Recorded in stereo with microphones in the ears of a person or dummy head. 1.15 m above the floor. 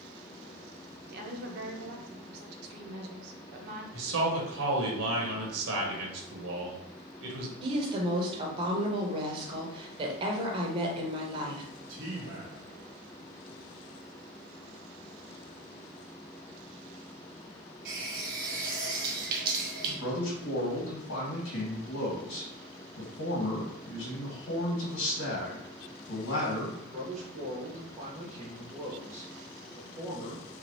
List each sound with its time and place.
1.1 s a woman speaking: 55° right (ahead or behind), 0.7 m
3.9 s a man speaking: 70° right (ahead or behind), 0.9 m
7.6 s a woman speaking: 30° right (ahead or behind), 0.8 m
11.9 s a man speaking: 70° right (ahead or behind), 0.8 m
17.9 s a running tap: 50° right (ahead or behind), 0.9 m
19.9 s a man speaking: 80° left, 1.5 m
26.8 s a man speaking: 35° right (ahead or behind), 1.2 m